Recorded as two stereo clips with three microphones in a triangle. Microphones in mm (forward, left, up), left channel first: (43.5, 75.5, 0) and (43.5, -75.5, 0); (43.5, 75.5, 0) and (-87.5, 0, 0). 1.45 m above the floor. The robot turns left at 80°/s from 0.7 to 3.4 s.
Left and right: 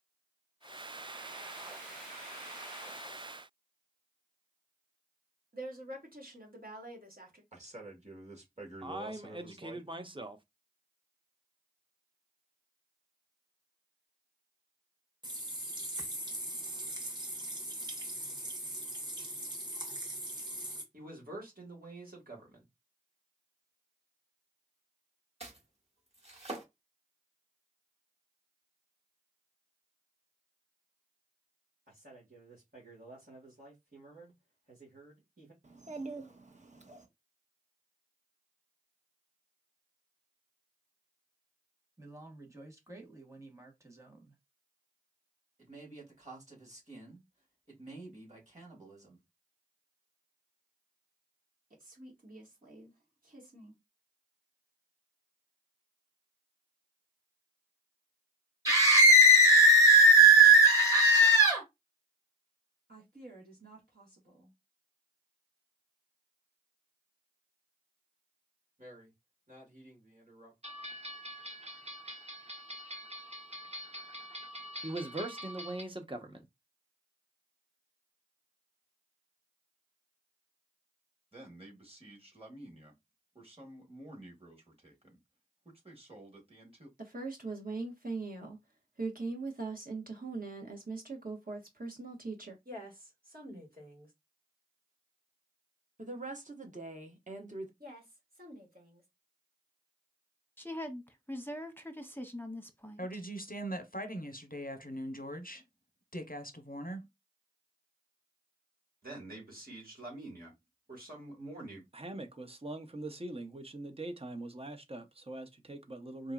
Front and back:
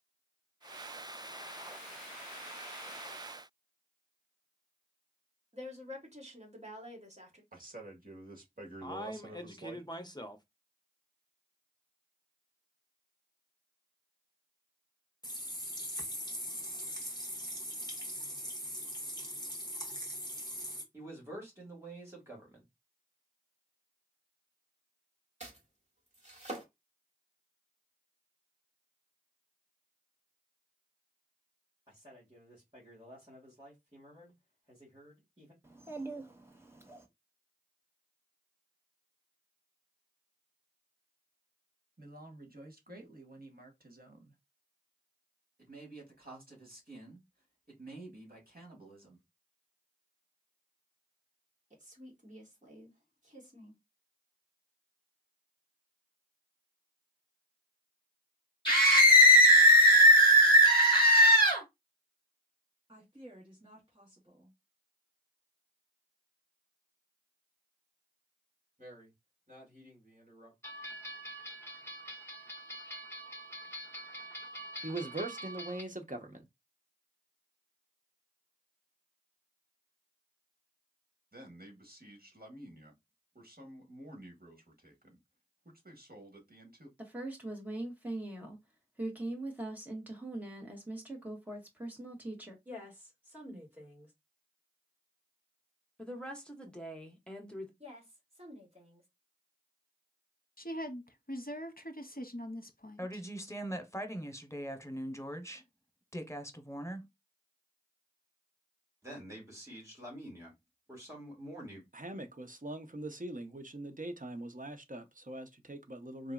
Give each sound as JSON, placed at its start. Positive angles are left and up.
{"t": 5.5, "sound": "a woman speaking", "azimuth_deg": -105, "distance_m": 1.5}
{"t": 7.5, "sound": "a man speaking", "azimuth_deg": -130, "distance_m": 1.4}
{"t": 8.8, "sound": "a man speaking", "azimuth_deg": -30, "distance_m": 0.6}
{"t": 15.2, "sound": "a running tap", "azimuth_deg": -30, "distance_m": 1.0}
{"t": 20.9, "sound": "a man speaking", "azimuth_deg": -75, "distance_m": 2.0}
{"t": 25.4, "sound": "chopping", "azimuth_deg": -120, "distance_m": 1.5}
{"t": 31.9, "sound": "a man speaking", "azimuth_deg": -95, "distance_m": 1.9}
{"t": 35.6, "sound": "a child speaking", "azimuth_deg": -80, "distance_m": 0.8}
{"t": 42.0, "sound": "a man speaking", "azimuth_deg": -160, "distance_m": 1.0}
{"t": 45.6, "sound": "a man speaking", "azimuth_deg": -130, "distance_m": 2.5}
{"t": 51.7, "sound": "a woman speaking", "azimuth_deg": -115, "distance_m": 1.6}
{"t": 58.6, "sound": "a scream", "azimuth_deg": -25, "distance_m": 1.0}
{"t": 62.9, "sound": "a woman speaking", "azimuth_deg": -95, "distance_m": 1.5}
{"t": 68.8, "sound": "a man speaking", "azimuth_deg": -115, "distance_m": 2.5}
{"t": 70.6, "sound": "a bell", "azimuth_deg": -45, "distance_m": 0.8}
{"t": 74.8, "sound": "a man speaking", "azimuth_deg": -140, "distance_m": 0.7}
{"t": 81.3, "sound": "a man speaking", "azimuth_deg": -140, "distance_m": 1.4}
{"t": 87.0, "sound": "a woman speaking", "azimuth_deg": -70, "distance_m": 1.3}
{"t": 92.7, "sound": "a woman speaking", "azimuth_deg": -75, "distance_m": 2.0}
{"t": 96.0, "sound": "a woman speaking", "azimuth_deg": -55, "distance_m": 1.0}
{"t": 97.8, "sound": "a woman speaking", "azimuth_deg": -100, "distance_m": 1.7}
{"t": 100.6, "sound": "a woman speaking", "azimuth_deg": 10, "distance_m": 0.7}
{"t": 103.0, "sound": "a woman speaking", "azimuth_deg": 100, "distance_m": 0.7}
{"t": 109.0, "sound": "a man speaking", "azimuth_deg": -80, "distance_m": 2.0}
{"t": 111.9, "sound": "a man speaking", "azimuth_deg": -135, "distance_m": 0.5}